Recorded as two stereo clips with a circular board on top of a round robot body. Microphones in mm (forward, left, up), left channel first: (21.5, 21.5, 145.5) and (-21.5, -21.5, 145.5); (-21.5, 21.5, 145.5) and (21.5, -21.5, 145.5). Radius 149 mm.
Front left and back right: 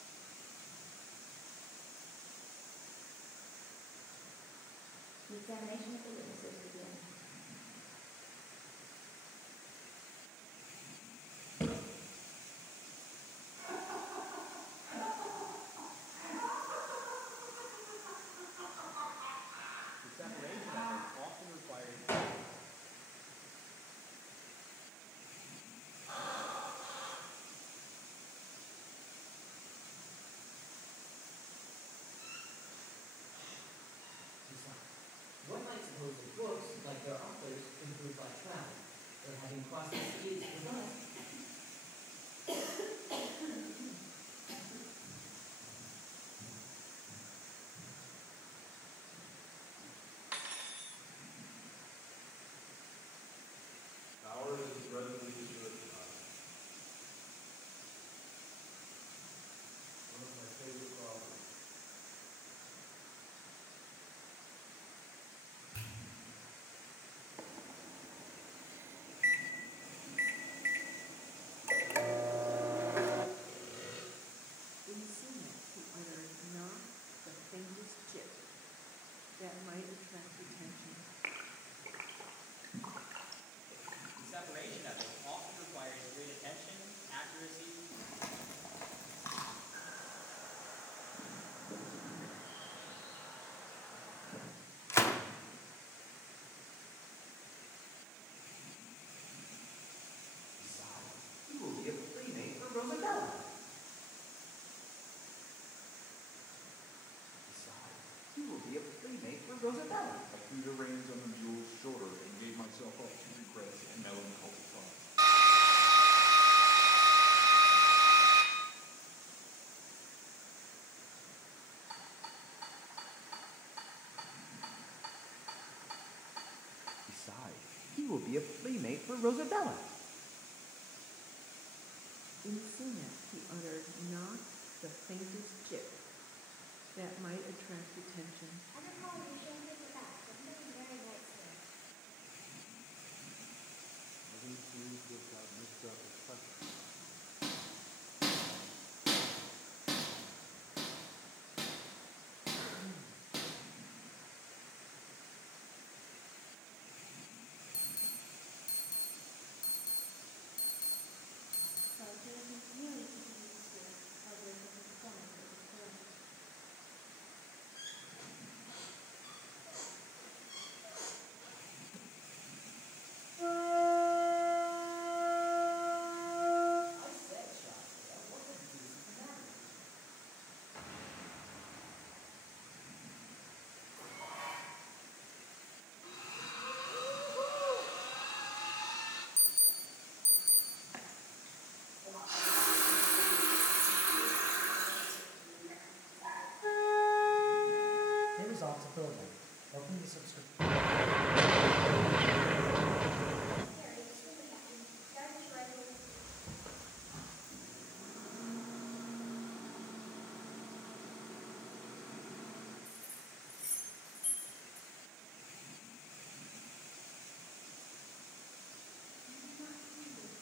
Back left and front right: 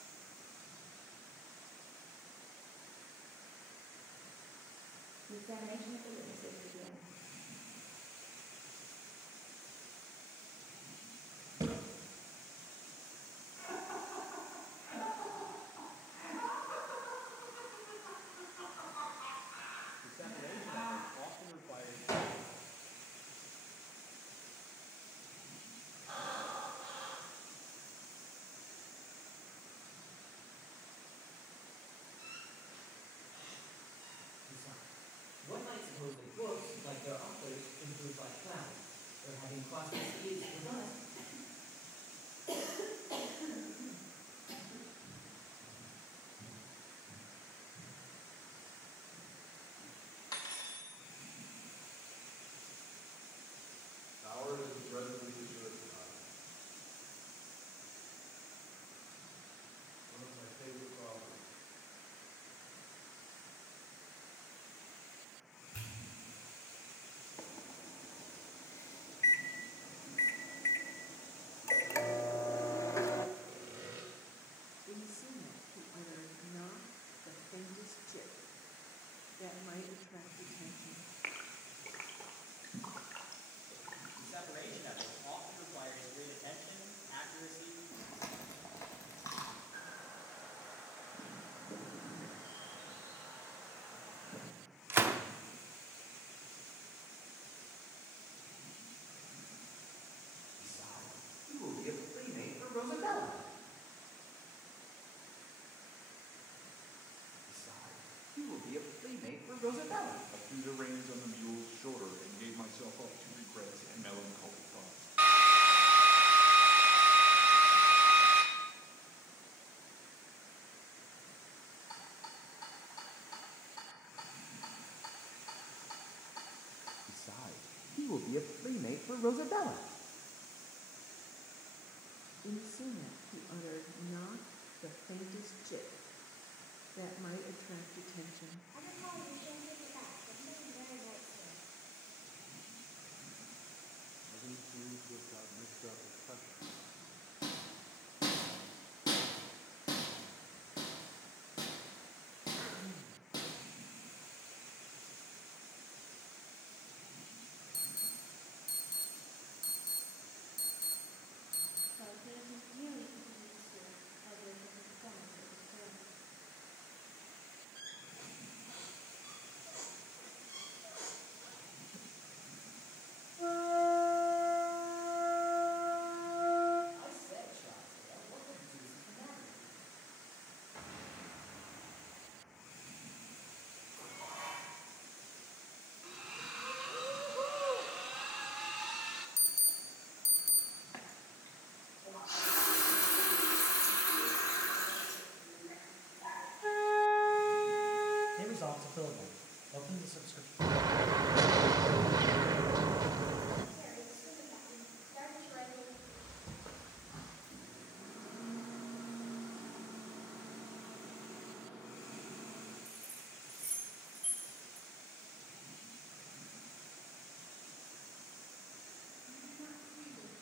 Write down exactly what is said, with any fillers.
The examination of the witnesses begins. Examination methods often requires one might suppose that books, like their authors, improve by travel, or having crossed the seas with us. Power is readily certified. One of my favorite proverbs. Faintest chip that might attract attention. The separation of it often requires great attention, accuracy. Besides, you will be a playmate for Rosabella. He will be a playmate for Rosabella. I threw the reins on the mule's shoulder and gave myself up to regret and melancholy thought. Besides, he will be a playmate for Rosabella. In Sina, he uttered not the faintest chip that might attract attention. I don't know if you should take it back. It's looking very nice there. I didn't seem to have got mixed up with pressure. So it isn't really confused here, other than the performance of the film. They resolved to fill them. Open the subscription.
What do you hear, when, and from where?
5.3 s a woman speaking: straight ahead, 2 m; by 7.1 s 30° left, 3 m
11.6 s a thud: 5° right, 1.6 m
13.6 s laughter: straight behind, 5.5 m
20.0 s a man speaking: 155° left, 1.0 m
22.1 s a gunshot: 100° left, 2 m
26.1 s breathing: 55° left, 5.5 m
32.2 s a squeak: 170° left, 6 m
34.5 s a man speaking: 170° right, 5.5 m
39.9 s a cough: 150° left, 4 m
45.0 s footsteps: 155° left, 4.5 m; by 49.9 s 150° left, 7.5 m
50.3 s cutlery clinking: 160° left, 0.6 m
54.2 s a man speaking: 75° left, 4 m
60.1 s a man speaking: 165° left, 5.5 m
65.7 s a pop: 170° left, 6 m
67.4 s a microwave: 175° left, 0.8 m
73.4 s sawing: 10° left, 1.9 m
74.9 s a woman speaking: 170° left, 1.1 m
81.2 s a gasp: straight behind, 1.5 m
84.2 s a man speaking: 125° left, 2.5 m
87.9 s chewing: 95° left, 1.3 m
89.7 s a bird: 100° left, 3.5 m
94.9 s a gunshot: 5° left, 0.9 m
100.6 s a man speaking: 90° left, 4.5 m
107.5 s a man speaking: 50° left, 3 m
110.3 s a man speaking: 55° left, 2 m
115.2 s a drill: 115° right, 0.6 m
121.7 s a rattle: 155° left, 1.6 m
127.1 s a man speaking: 140° left, 0.6 m
132.4 s a woman speaking: 160° left, 0.7 m
138.7 s a woman speaking: 95° left, 3 m
144.3 s a man speaking: 65° left, 0.9 m
146.6 s a rattle: 140° left, 1.0 m
152.6 s throat clearing: 120° right, 0.8 m
157.7 s an alarm: 40° left, 1.7 m
162.0 s a woman speaking: 75° left, 3.5 m
167.8 s a squeak: 70° left, 1.2 m
171.9 s a drawer: straight ahead, 3 m
173.4 s a flute: 135° left, 1.4 m
176.9 s a man speaking: 170° right, 6 m
180.8 s an explosion: 100° left, 3.5 m
184.0 s dishes clattering: 145° left, 7 m
186.0 s a splash: 40° left, 1.3 m
189.4 s an alarm: 95° left, 1.7 m
190.9 s a running tap: 170° left, 1.1 m
196.6 s a flute: 50° left, 0.7 m
198.4 s a man speaking: 160° right, 1.4 m
200.6 s an explosion: 60° right, 0.5 m
203.8 s a woman speaking: 110° left, 4 m
205.9 s footsteps: 170° right, 1.4 m; by 207.3 s 165° left, 2.5 m
207.4 s a microwave: 115° left, 3 m
212.8 s keys jangling: 70° left, 5 m
219.3 s a woman speaking: 145° left, 7 m